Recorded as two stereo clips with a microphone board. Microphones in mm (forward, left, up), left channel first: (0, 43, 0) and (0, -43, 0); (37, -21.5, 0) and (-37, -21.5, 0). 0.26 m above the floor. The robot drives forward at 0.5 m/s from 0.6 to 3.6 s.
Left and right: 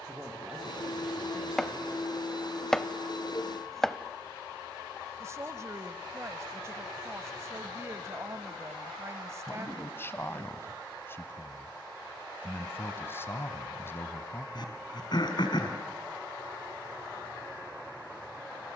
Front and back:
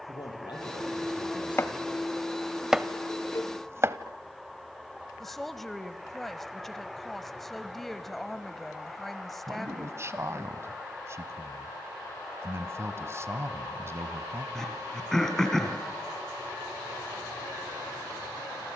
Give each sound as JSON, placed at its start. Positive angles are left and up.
{"t": 0.1, "sound": "a man speaking", "azimuth_deg": -10, "distance_m": 7.0}
{"t": 1.6, "sound": "chopping", "azimuth_deg": 10, "distance_m": 0.9}
{"t": 3.4, "sound": "a cowbell", "azimuth_deg": 50, "distance_m": 1.7}
{"t": 5.2, "sound": "a woman speaking", "azimuth_deg": -85, "distance_m": 1.0}
{"t": 9.5, "sound": "a man speaking", "azimuth_deg": 140, "distance_m": 1.8}
{"t": 14.6, "sound": "throat clearing", "azimuth_deg": 80, "distance_m": 2.5}